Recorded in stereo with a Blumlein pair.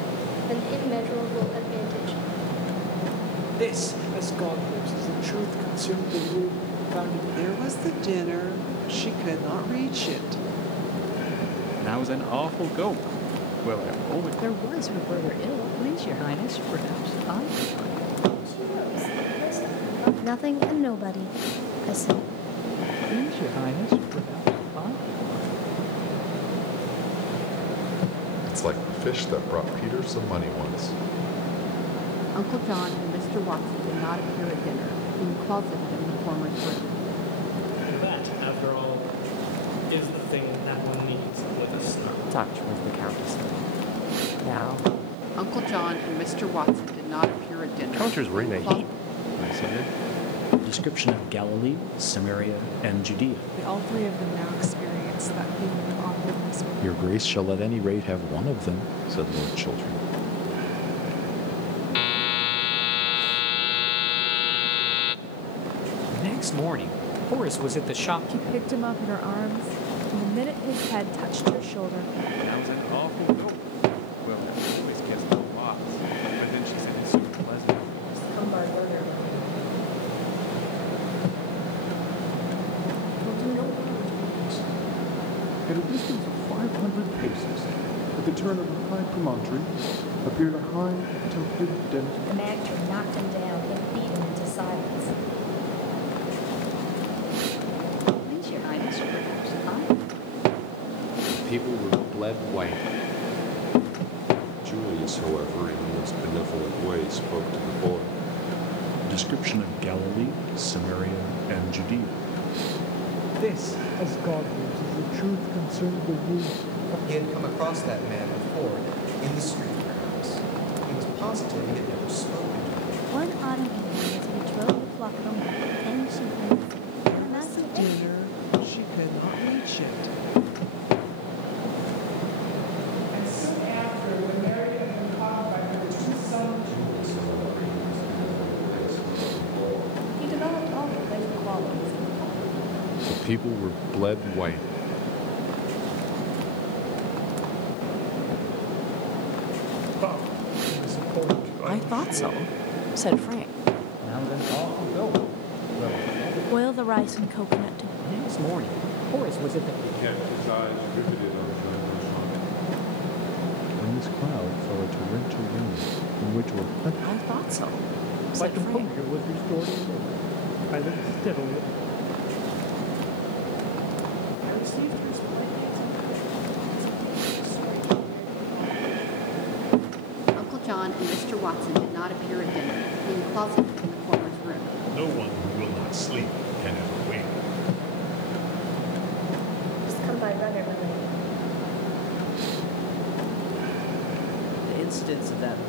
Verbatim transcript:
an immeasurable advantage. This, as scholars, is the truth concerning the rule founded in. There was the dinner. She could not reach it. That was an awful go. Well, always. There was Roberta ill. Please, Your Highness, perhaps I could. Nothing and nobody, I said. Please, Your Highness, perhaps I. It's like the fish that brought Peter some money once. Uncle John and Mister Watson did not appear at dinner, being closeted in the former's room. That, after all, is the thing that one needs with a snarl. Such was the Countess. Now, Uncle John and Mister Watson did not appear at dinner. Counters were in a heap, I said. Description of Galilee, Samaria, and Judea. All three of them now experience that feeling of awkwardness. Your Grace shall at any rate have one of them, said Lord Chiltern. Next morning, Horace was at the shop. She picked him up in her arms, and the minute his head touched her shoulder. That was an awful go. Well, I always kissed no box, but then she said it's so pleasant. Come by order. At a distance of five hundred paces, at the turn of a high promontory, appeared a high, tilted, dense... The magter knocked him down and beat him into silence. Please, Your Highness, perhaps I... People were bled white. Julius, however, in the most benevolent way, spoke to the boy. Description of Galilee, Samaria, and Judea. This, as God wills, is the truth concerning the rule. He had come across that man before, in the street perhaps. He was positive he had never spoken to him. One autumn evening, as he drove the flock home after ten sheep and a massive dinner, she could not reach it. And soon after, when Mary had been caught by her two sons, he developed all the pleasant qualities. The people were bled white. I thought so, said Frank. Now then, awful go. Well, boil the rice and coconut. Next morning, Horace was at the... He kept his eyes riveted on Jean. When this cloud fell a torrential rain, in which were... I thought so, said Frank. My composure was restored in the moment. I looked steadily at I received her John and Mister Watson did not appear at dinner, being closeted in the former's room. No one who will not sleep can ever wake. Just come by runner, Lily. The incidents of that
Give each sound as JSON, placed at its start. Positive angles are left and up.
{"t": 0.5, "sound": "a woman speaking", "azimuth_deg": -5, "distance_m": 5.5}
{"t": 3.6, "sound": "a man speaking", "azimuth_deg": -10, "distance_m": 4.5}
{"t": 7.4, "sound": "a woman speaking", "azimuth_deg": -30, "distance_m": 3.0}
{"t": 11.8, "sound": "a man speaking", "azimuth_deg": -10, "distance_m": 2.0}
{"t": 14.4, "sound": "a woman speaking", "azimuth_deg": 30, "distance_m": 0.7}
{"t": 15.8, "sound": "a man speaking", "azimuth_deg": 30, "distance_m": 0.8}
{"t": 18.4, "sound": "a woman speaking", "azimuth_deg": 55, "distance_m": 7.5}
{"t": 20.2, "sound": "a woman speaking", "azimuth_deg": 30, "distance_m": 1.6}
{"t": 23.1, "sound": "a man speaking", "azimuth_deg": -25, "distance_m": 1.4}
{"t": 28.5, "sound": "a man speaking", "azimuth_deg": 25, "distance_m": 4.0}
{"t": 32.4, "sound": "a woman speaking", "azimuth_deg": 5, "distance_m": 1.8}
{"t": 37.9, "sound": "a man speaking", "azimuth_deg": 65, "distance_m": 5.0}
{"t": 42.3, "sound": "a woman speaking", "azimuth_deg": 40, "distance_m": 1.4}
{"t": 45.4, "sound": "a woman speaking", "azimuth_deg": 15, "distance_m": 2.0}
{"t": 47.8, "sound": "a man speaking", "azimuth_deg": -5, "distance_m": 0.8}
{"t": 50.6, "sound": "a man speaking", "azimuth_deg": 45, "distance_m": 1.9}
{"t": 53.6, "sound": "a woman speaking", "azimuth_deg": -15, "distance_m": 1.4}
{"t": 56.8, "sound": "a man speaking", "azimuth_deg": 20, "distance_m": 0.9}
{"t": 62.0, "sound": "a buzzer", "azimuth_deg": 40, "distance_m": 0.7}
{"t": 66.1, "sound": "a man speaking", "azimuth_deg": 5, "distance_m": 2.0}
{"t": 68.3, "sound": "a woman speaking", "azimuth_deg": -30, "distance_m": 0.9}
{"t": 72.4, "sound": "a man speaking", "azimuth_deg": 65, "distance_m": 1.4}
{"t": 78.1, "sound": "a woman speaking", "azimuth_deg": 60, "distance_m": 7.5}
{"t": 83.2, "sound": "a woman speaking", "azimuth_deg": 30, "distance_m": 7.5}
{"t": 85.7, "sound": "a man speaking", "azimuth_deg": 10, "distance_m": 3.0}
{"t": 92.3, "sound": "a woman speaking", "azimuth_deg": 25, "distance_m": 6.0}
{"t": 98.2, "sound": "a man speaking", "azimuth_deg": 45, "distance_m": 2.5}
{"t": 101.3, "sound": "a man speaking", "azimuth_deg": 5, "distance_m": 3.0}
{"t": 104.7, "sound": "a man speaking", "azimuth_deg": -20, "distance_m": 3.0}
{"t": 109.0, "sound": "a man speaking", "azimuth_deg": -40, "distance_m": 2.5}
{"t": 113.4, "sound": "a man speaking", "azimuth_deg": 0, "distance_m": 1.3}
{"t": 117.1, "sound": "a man speaking", "azimuth_deg": -15, "distance_m": 7.0}
{"t": 123.1, "sound": "a woman speaking", "azimuth_deg": -25, "distance_m": 1.6}
{"t": 127.1, "sound": "a woman speaking", "azimuth_deg": 65, "distance_m": 0.8}
{"t": 133.1, "sound": "a woman speaking", "azimuth_deg": -55, "distance_m": 8.5}
{"t": 136.7, "sound": "a man speaking", "azimuth_deg": -60, "distance_m": 9.5}
{"t": 140.2, "sound": "a woman speaking", "azimuth_deg": 5, "distance_m": 9.5}
{"t": 143.1, "sound": "a man speaking", "azimuth_deg": 25, "distance_m": 0.5}
{"t": 150.0, "sound": "a woman speaking", "azimuth_deg": -40, "distance_m": 5.0}
{"t": 151.7, "sound": "a woman speaking", "azimuth_deg": 10, "distance_m": 0.6}
{"t": 154.0, "sound": "a man speaking", "azimuth_deg": 25, "distance_m": 5.5}
{"t": 156.5, "sound": "a woman speaking", "azimuth_deg": 45, "distance_m": 0.5}
{"t": 158.0, "sound": "a man speaking", "azimuth_deg": -20, "distance_m": 1.7}
{"t": 159.8, "sound": "a man speaking", "azimuth_deg": 60, "distance_m": 3.0}
{"t": 163.8, "sound": "a man speaking", "azimuth_deg": 10, "distance_m": 1.4}
{"t": 167.0, "sound": "a woman speaking", "azimuth_deg": -50, "distance_m": 1.8}
{"t": 168.4, "sound": "a man speaking", "azimuth_deg": 20, "distance_m": 1.9}
{"t": 174.4, "sound": "a woman speaking", "azimuth_deg": -65, "distance_m": 3.0}
{"t": 180.4, "sound": "a woman speaking", "azimuth_deg": 15, "distance_m": 3.5}
{"t": 184.9, "sound": "a man speaking", "azimuth_deg": -20, "distance_m": 4.0}
{"t": 189.9, "sound": "a woman speaking", "azimuth_deg": -45, "distance_m": 6.0}
{"t": 194.7, "sound": "a man speaking", "azimuth_deg": 45, "distance_m": 2.5}